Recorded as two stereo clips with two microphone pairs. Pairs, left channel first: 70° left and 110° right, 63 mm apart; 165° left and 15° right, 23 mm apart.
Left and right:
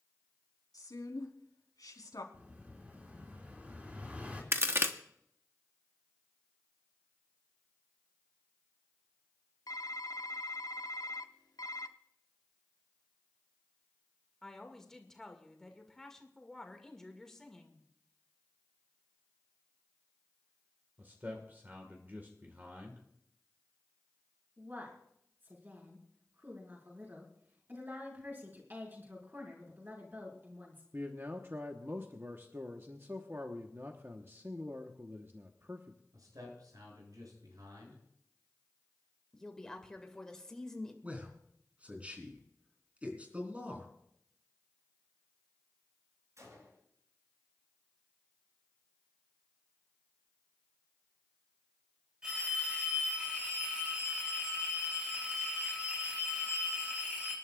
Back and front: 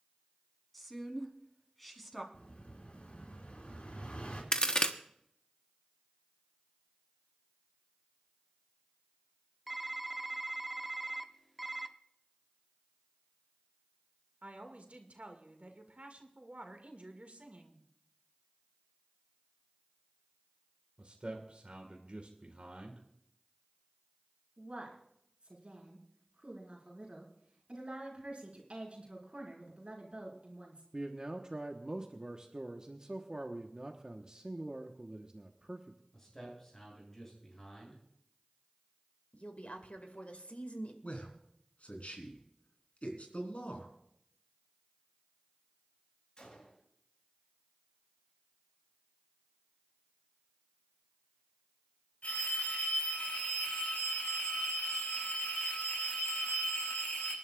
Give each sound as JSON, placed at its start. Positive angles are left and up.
{"t": 0.7, "sound": "a woman speaking", "azimuth_deg": 80, "distance_m": 3.5}
{"t": 2.3, "sound": "an explosion", "azimuth_deg": -175, "distance_m": 3.5}
{"t": 4.5, "sound": "a crack", "azimuth_deg": -150, "distance_m": 1.0}
{"t": 9.7, "sound": "typing on a keyboard", "azimuth_deg": 70, "distance_m": 0.7}
{"t": 14.4, "sound": "a woman speaking", "azimuth_deg": -10, "distance_m": 2.0}
{"t": 21.0, "sound": "a man speaking", "azimuth_deg": -50, "distance_m": 1.7}
{"t": 24.6, "sound": "a woman speaking", "azimuth_deg": -50, "distance_m": 5.0}
{"t": 30.9, "sound": "a man speaking", "azimuth_deg": -65, "distance_m": 1.1}
{"t": 36.1, "sound": "a man speaking", "azimuth_deg": -125, "distance_m": 7.5}
{"t": 39.3, "sound": "a woman speaking", "azimuth_deg": 150, "distance_m": 2.0}
{"t": 41.0, "sound": "a man speaking", "azimuth_deg": -175, "distance_m": 3.5}
{"t": 46.4, "sound": "a gunshot", "azimuth_deg": -145, "distance_m": 7.5}
{"t": 52.2, "sound": "a phone ringing", "azimuth_deg": 175, "distance_m": 6.5}